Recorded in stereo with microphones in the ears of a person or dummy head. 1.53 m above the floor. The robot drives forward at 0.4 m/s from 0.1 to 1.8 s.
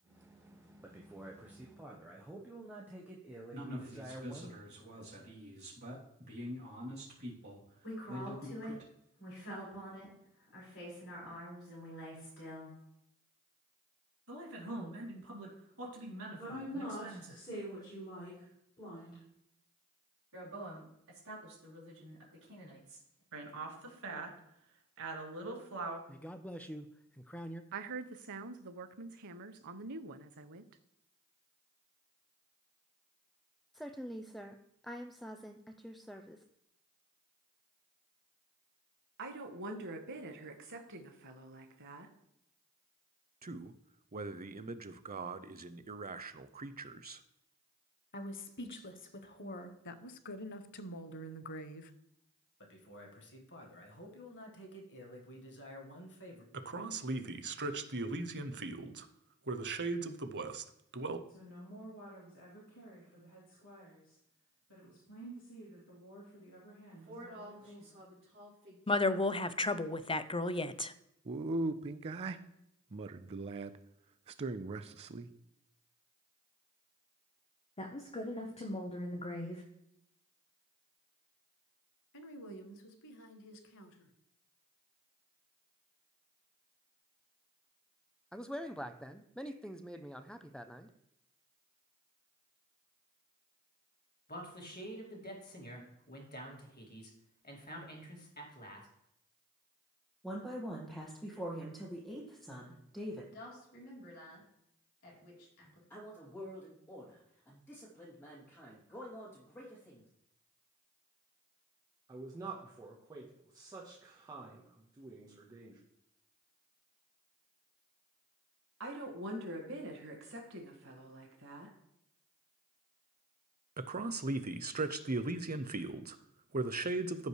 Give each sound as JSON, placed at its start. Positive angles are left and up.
{"t": 0.8, "sound": "a man speaking", "side_deg": -10, "distance_m": 0.7}
{"t": 3.5, "sound": "a man speaking", "side_deg": -50, "distance_m": 3.0}
{"t": 7.8, "sound": "a woman speaking", "side_deg": 70, "distance_m": 6.0}
{"t": 14.3, "sound": "a man speaking", "side_deg": -85, "distance_m": 3.0}
{"t": 16.4, "sound": "a woman speaking", "side_deg": 30, "distance_m": 5.0}
{"t": 20.3, "sound": "a woman speaking", "side_deg": -75, "distance_m": 3.5}
{"t": 23.3, "sound": "a woman speaking", "side_deg": -80, "distance_m": 1.8}
{"t": 26.1, "sound": "a man speaking", "side_deg": 10, "distance_m": 0.5}
{"t": 27.7, "sound": "a woman speaking", "side_deg": -60, "distance_m": 0.5}
{"t": 33.7, "sound": "a woman speaking", "side_deg": 0, "distance_m": 0.6}
{"t": 39.2, "sound": "a woman speaking", "side_deg": -60, "distance_m": 0.8}
{"t": 43.4, "sound": "a man speaking", "side_deg": -35, "distance_m": 0.5}
{"t": 48.1, "sound": "a woman speaking", "side_deg": 45, "distance_m": 1.0}
{"t": 49.9, "sound": "a woman speaking", "side_deg": 55, "distance_m": 0.6}
{"t": 52.6, "sound": "a man speaking", "side_deg": 60, "distance_m": 1.6}
{"t": 56.5, "sound": "a man speaking", "side_deg": -55, "distance_m": 0.7}
{"t": 61.3, "sound": "a woman speaking", "side_deg": 85, "distance_m": 3.0}
{"t": 66.9, "sound": "a woman speaking", "side_deg": -45, "distance_m": 4.0}
{"t": 68.9, "sound": "a woman speaking", "side_deg": 25, "distance_m": 0.5}
{"t": 71.2, "sound": "a man speaking", "side_deg": -40, "distance_m": 0.5}
{"t": 77.8, "sound": "a woman speaking", "side_deg": 25, "distance_m": 1.0}
{"t": 82.1, "sound": "a woman speaking", "side_deg": 75, "distance_m": 1.0}
{"t": 88.3, "sound": "a man speaking", "side_deg": 0, "distance_m": 0.6}
{"t": 94.3, "sound": "a man speaking", "side_deg": 35, "distance_m": 2.5}
{"t": 100.2, "sound": "a woman speaking", "side_deg": 0, "distance_m": 1.7}
{"t": 103.3, "sound": "a woman speaking", "side_deg": 60, "distance_m": 3.5}
{"t": 105.9, "sound": "a man speaking", "side_deg": 15, "distance_m": 2.5}
{"t": 112.1, "sound": "a man speaking", "side_deg": -15, "distance_m": 1.2}
{"t": 118.8, "sound": "a woman speaking", "side_deg": -75, "distance_m": 1.7}
{"t": 123.8, "sound": "a man speaking", "side_deg": -40, "distance_m": 0.5}